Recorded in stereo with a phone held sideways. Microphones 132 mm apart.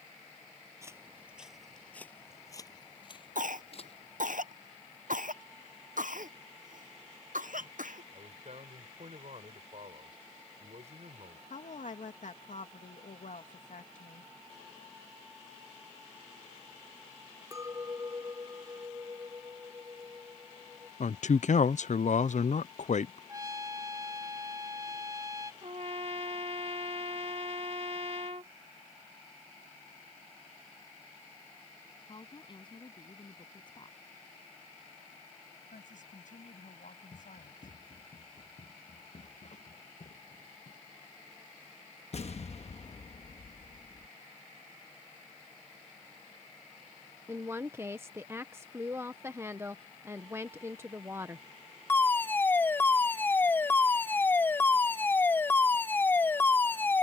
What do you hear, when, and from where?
0.8 s footsteps: 20° right (ahead or behind); by 4.3 s 55° left (ahead or behind)
3.4 s a cough: 90° right
8.1 s a man speaking: 60° right (ahead or behind)
11.5 s a woman speaking: 70° left (ahead or behind)
17.5 s a clink: 25° right (ahead or behind)
21.0 s a man speaking: 65° left (ahead or behind)
23.3 s a trumpet: 25° right (ahead or behind)
25.6 s a trumpet: 50° right (ahead or behind)
32.1 s a woman speaking: 40° left (ahead or behind)
35.7 s a woman speaking: 80° left
37.1 s running footsteps: 75° left (ahead or behind); by 40.9 s 65° left (ahead or behind)
42.1 s an explosion: 55° left (ahead or behind)
47.3 s a woman speaking: 20° right (ahead or behind)
51.9 s a fire alarm: 15° left (ahead or behind)